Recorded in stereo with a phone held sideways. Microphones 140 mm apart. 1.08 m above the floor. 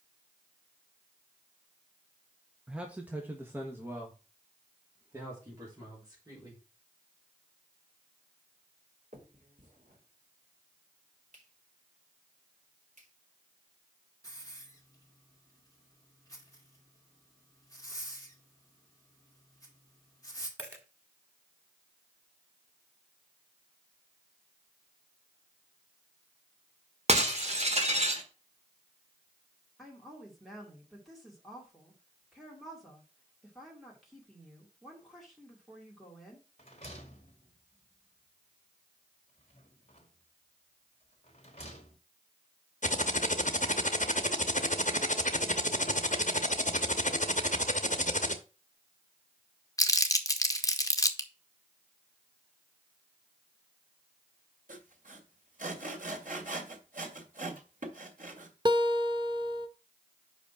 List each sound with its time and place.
2.7 s a man speaking: 5° right (ahead or behind), 1.0 m; by 6.6 s 25° right (ahead or behind), 4 m
9.1 s a finger snap: 65° right (ahead or behind), 3 m
14.2 s a hiss: 25° left (ahead or behind), 2 m
20.6 s a dropped coin: 15° right (ahead or behind), 1.2 m
27.1 s breaking glass: 50° right (ahead or behind), 1.5 m
29.8 s a woman speaking: centre (ahead or behind), 2.5 m
36.6 s a rattle: 50° left (ahead or behind), 1.9 m
42.8 s typing on a keyboard: 60° left (ahead or behind), 0.9 m
49.8 s crumpling: 25° left (ahead or behind), 0.8 m
54.7 s sawing: 75° right (ahead or behind), 2 m
58.6 s a guitar: 35° right (ahead or behind), 0.9 m